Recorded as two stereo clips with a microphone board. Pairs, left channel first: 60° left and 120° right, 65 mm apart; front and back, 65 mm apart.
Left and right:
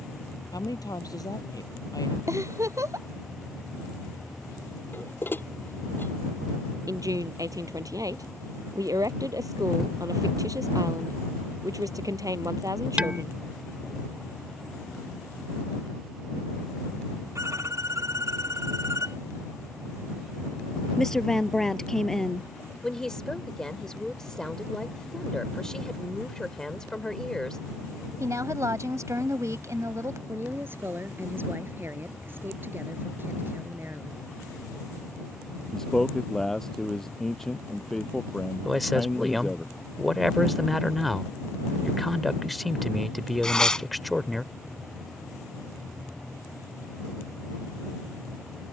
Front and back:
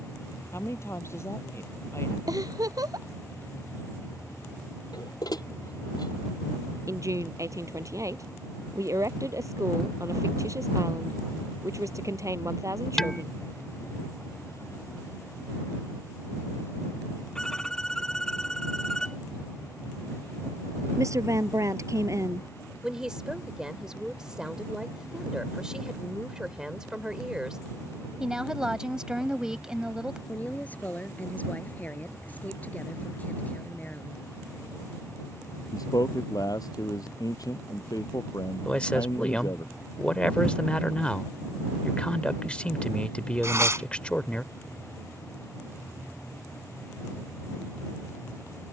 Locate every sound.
0.5 s a woman speaking: 45° left
2.3 s a giggle: 160° right
4.9 s dishes clattering: straight ahead
6.9 s a woman speaking: 145° right
13.0 s dishes clattering: 75° right
17.4 s a violin: 80° right
21.0 s a woman speaking: 140° left
22.8 s a woman speaking: 120° left
28.2 s a woman speaking: 105° right
30.3 s a woman speaking: 65° right
35.7 s a man speaking: 25° right
38.6 s a man speaking: 30° right
43.4 s tearing paper: 140° left